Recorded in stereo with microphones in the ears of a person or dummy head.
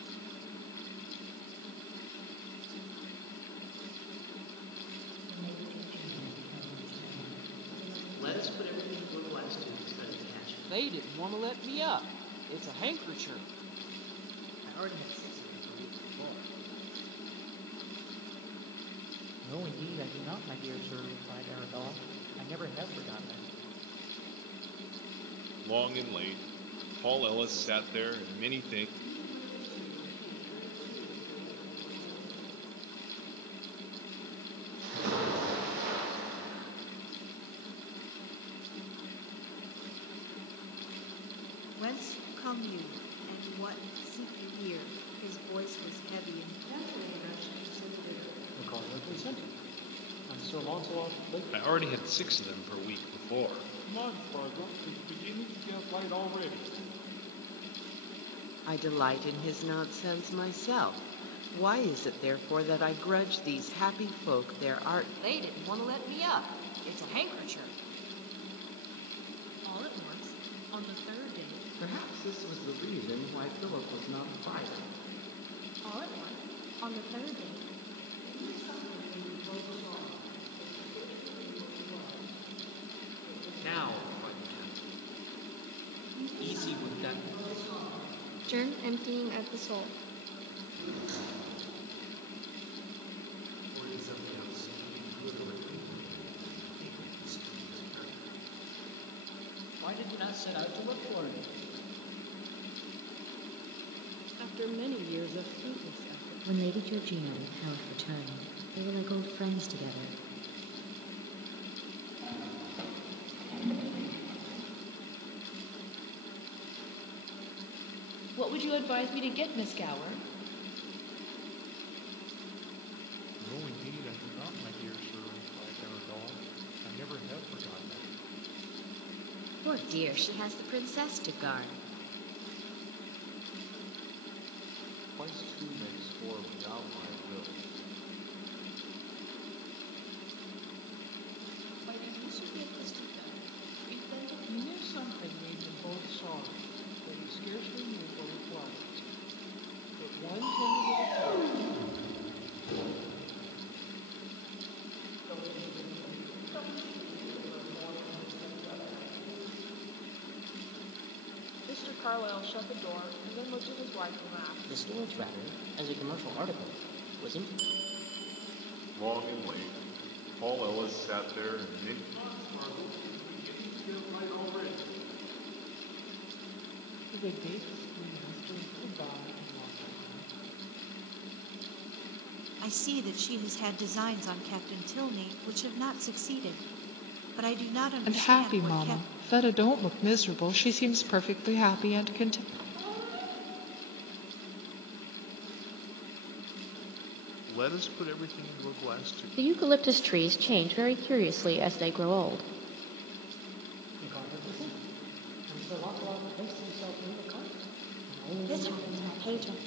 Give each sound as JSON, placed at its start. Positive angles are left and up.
{"t": 5.3, "sound": "a woman speaking", "side_deg": -40, "distance_m": 7.5}
{"t": 8.1, "sound": "a man speaking", "side_deg": 75, "distance_m": 3.0}
{"t": 10.7, "sound": "a woman speaking", "side_deg": -25, "distance_m": 0.5}
{"t": 14.7, "sound": "a man speaking", "side_deg": -60, "distance_m": 0.8}
{"t": 19.4, "sound": "a man speaking", "side_deg": -10, "distance_m": 1.2}
{"t": 25.6, "sound": "a man speaking", "side_deg": -50, "distance_m": 0.7}
{"t": 29.0, "sound": "a woman speaking", "side_deg": 60, "distance_m": 3.0}
{"t": 34.8, "sound": "a splash", "side_deg": -60, "distance_m": 7.5}
{"t": 41.8, "sound": "a woman speaking", "side_deg": 65, "distance_m": 1.0}
{"t": 46.7, "sound": "a woman speaking", "side_deg": -60, "distance_m": 3.5}
{"t": 48.5, "sound": "a man speaking", "side_deg": 30, "distance_m": 1.6}
{"t": 51.5, "sound": "a man speaking", "side_deg": 50, "distance_m": 0.8}
{"t": 53.9, "sound": "a man speaking", "side_deg": 40, "distance_m": 1.7}
{"t": 58.7, "sound": "a woman speaking", "side_deg": 70, "distance_m": 0.7}
{"t": 65.2, "sound": "a woman speaking", "side_deg": -80, "distance_m": 1.0}
{"t": 69.7, "sound": "a woman speaking", "side_deg": -55, "distance_m": 0.8}
{"t": 71.8, "sound": "a woman speaking", "side_deg": 65, "distance_m": 1.4}
{"t": 75.8, "sound": "a woman speaking", "side_deg": -5, "distance_m": 1.5}
{"t": 78.2, "sound": "a woman speaking", "side_deg": 35, "distance_m": 3.5}
{"t": 83.6, "sound": "a man speaking", "side_deg": 65, "distance_m": 2.0}
{"t": 86.1, "sound": "a woman speaking", "side_deg": -85, "distance_m": 9.5}
{"t": 88.5, "sound": "a woman speaking", "side_deg": -50, "distance_m": 0.9}
{"t": 90.5, "sound": "a drawer", "side_deg": -70, "distance_m": 5.5}
{"t": 93.7, "sound": "a man speaking", "side_deg": -90, "distance_m": 4.5}
{"t": 99.8, "sound": "a man speaking", "side_deg": 80, "distance_m": 1.3}
{"t": 104.4, "sound": "a woman speaking", "side_deg": -35, "distance_m": 0.6}
{"t": 106.5, "sound": "a woman speaking", "side_deg": -55, "distance_m": 1.1}
{"t": 112.2, "sound": "a toilet flushing", "side_deg": -5, "distance_m": 3.5}
{"t": 118.4, "sound": "a woman speaking", "side_deg": 30, "distance_m": 1.1}
{"t": 123.4, "sound": "a man speaking", "side_deg": 5, "distance_m": 1.2}
{"t": 129.7, "sound": "a woman speaking", "side_deg": -70, "distance_m": 0.7}
{"t": 135.2, "sound": "a man speaking", "side_deg": -20, "distance_m": 1.4}
{"t": 141.9, "sound": "a woman speaking", "side_deg": -60, "distance_m": 2.0}
{"t": 144.5, "sound": "a woman speaking", "side_deg": 25, "distance_m": 1.2}
{"t": 150.4, "sound": "crushing", "side_deg": 65, "distance_m": 3.5}
{"t": 155.3, "sound": "a woman speaking", "side_deg": 25, "distance_m": 7.0}
{"t": 161.7, "sound": "a woman speaking", "side_deg": 30, "distance_m": 1.1}
{"t": 164.7, "sound": "a man speaking", "side_deg": -25, "distance_m": 1.4}
{"t": 167.6, "sound": "a bell", "side_deg": -75, "distance_m": 3.0}
{"t": 168.9, "sound": "a man speaking", "side_deg": -15, "distance_m": 1.4}
{"t": 172.1, "sound": "a man speaking", "side_deg": 80, "distance_m": 4.0}
{"t": 177.1, "sound": "a woman speaking", "side_deg": 40, "distance_m": 1.6}
{"t": 182.6, "sound": "a woman speaking", "side_deg": -75, "distance_m": 0.7}
{"t": 188.1, "sound": "a woman speaking", "side_deg": 30, "distance_m": 0.5}
{"t": 192.5, "sound": "a squeak", "side_deg": -25, "distance_m": 1.8}
{"t": 197.5, "sound": "a man speaking", "side_deg": 70, "distance_m": 0.6}
{"t": 199.4, "sound": "a woman speaking", "side_deg": -15, "distance_m": 0.5}
{"t": 204.0, "sound": "a man speaking", "side_deg": -20, "distance_m": 2.0}
{"t": 208.5, "sound": "a woman speaking", "side_deg": -25, "distance_m": 1.6}